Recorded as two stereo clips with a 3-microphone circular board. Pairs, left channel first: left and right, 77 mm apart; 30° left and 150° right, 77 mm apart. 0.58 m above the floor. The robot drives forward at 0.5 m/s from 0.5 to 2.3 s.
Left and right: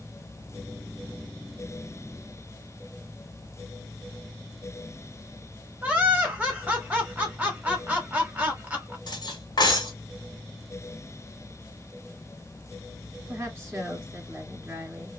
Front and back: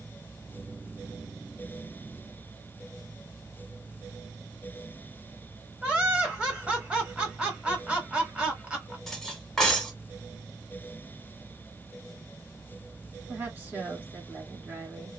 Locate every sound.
5.8 s laughter: 105° right, 1.2 m
9.1 s cutlery clinking: 115° left, 1.1 m
13.3 s a woman speaking: 105° right, 1.2 m